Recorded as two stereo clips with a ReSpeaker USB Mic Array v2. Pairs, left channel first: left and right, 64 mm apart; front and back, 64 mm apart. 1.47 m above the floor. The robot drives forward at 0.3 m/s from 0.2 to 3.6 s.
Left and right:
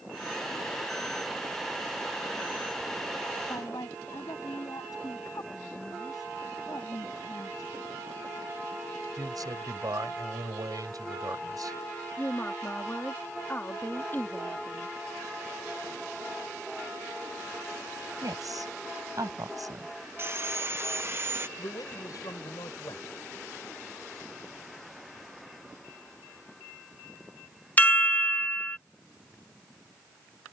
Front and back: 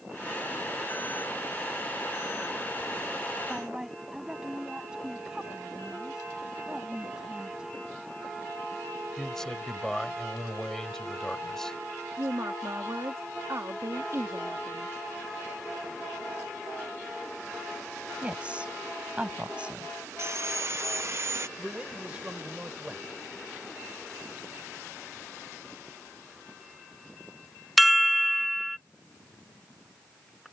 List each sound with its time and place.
3.5 s a woman speaking: 100° left
9.2 s a man speaking: 85° right
12.2 s a woman speaking: 145° left
18.2 s a woman speaking: 110° right
20.2 s sawing: 140° right
21.6 s a man speaking: 105° left
27.8 s a chime: 90° left